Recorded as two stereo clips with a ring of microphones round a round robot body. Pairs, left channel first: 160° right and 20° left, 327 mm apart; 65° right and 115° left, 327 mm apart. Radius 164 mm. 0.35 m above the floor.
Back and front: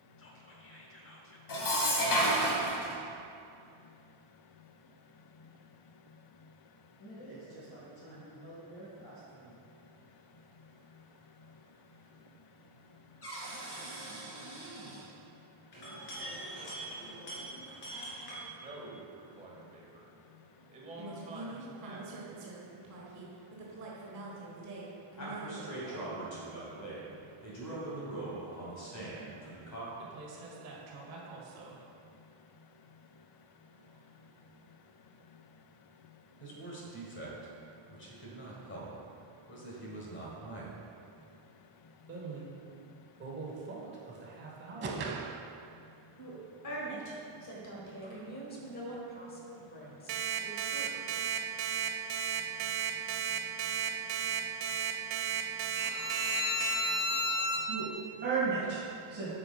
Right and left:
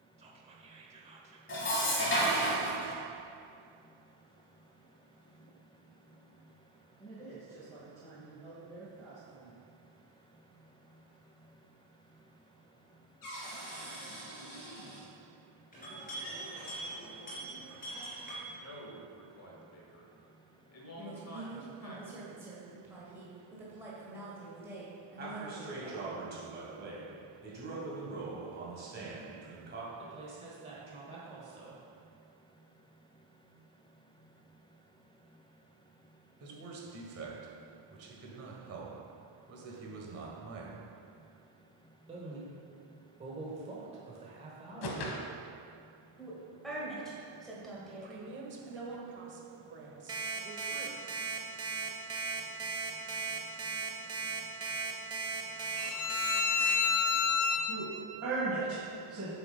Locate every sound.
0.2 s whispering: 175° left, 1.0 m
1.5 s dishes clattering: 125° right, 1.4 m
7.0 s a man speaking: 155° right, 2.5 m
13.2 s a cupboard door: 105° right, 2.5 m
15.7 s a clink: 135° right, 2.5 m
18.6 s a man speaking: 40° right, 1.4 m
21.0 s a woman speaking: 30° left, 1.6 m
25.2 s a man speaking: 170° left, 2.5 m
30.0 s a woman speaking: 45° left, 1.4 m
36.4 s a man speaking: 150° left, 1.5 m
42.1 s a man speaking: 55° left, 1.5 m
44.8 s a whoosh: 40° right, 0.8 m
46.2 s a woman speaking: 155° right, 1.6 m
47.9 s a woman speaking: 150° left, 1.1 m
50.1 s an alarm clock: 35° left, 0.7 m
55.8 s a violin: 115° right, 0.9 m
57.7 s a woman speaking: 80° left, 2 m